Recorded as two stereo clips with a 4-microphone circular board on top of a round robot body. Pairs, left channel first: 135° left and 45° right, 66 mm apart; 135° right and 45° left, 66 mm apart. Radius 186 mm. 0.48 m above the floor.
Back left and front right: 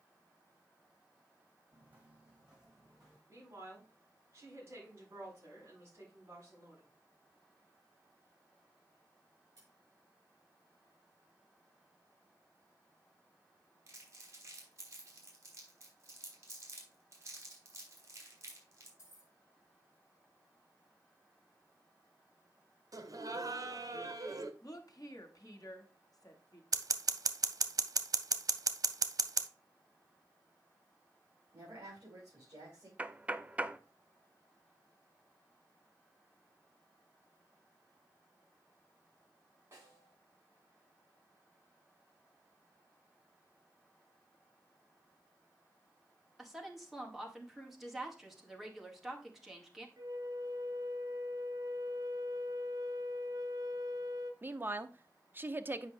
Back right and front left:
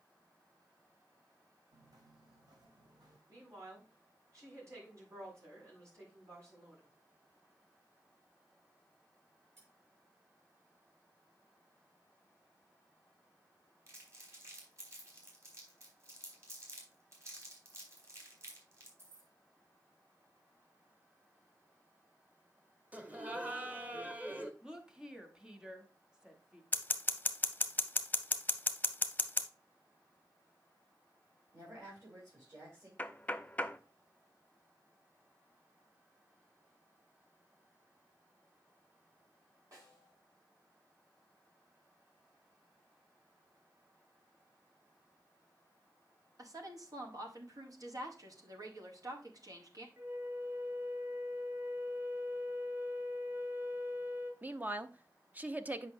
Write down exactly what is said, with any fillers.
Meanwhile, she had taken Gibraltar and was taking Barcelona. Uh, look here, Peter, said Phoebe. Never afterwards was Jack seen. A sudden slump often proves disastrous to the regular stock exchange game. Meanwhile, she had taken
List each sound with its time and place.
1.7 s footsteps: 15° left, 1.5 m; by 3.2 s 45° left, 2 m
3.3 s a woman speaking: 5° left, 6.5 m
9.6 s cutlery clinking: 10° right, 5.5 m
13.9 s crumpling: straight ahead, 3 m
19.0 s keys jangling: 90° left, 2.5 m
22.9 s laughter: 25° right, 1.5 m
24.6 s a woman speaking: 120° left, 1.7 m
26.7 s scissors: 75° right, 0.7 m
31.5 s a woman speaking: straight ahead, 5 m
33.0 s knocking: 90° right, 0.9 m
39.7 s a snare drum: 5° left, 5.5 m
46.4 s a woman speaking: 40° left, 2 m
50.0 s a flute: 15° right, 1.0 m
54.4 s a woman speaking: 5° right, 0.9 m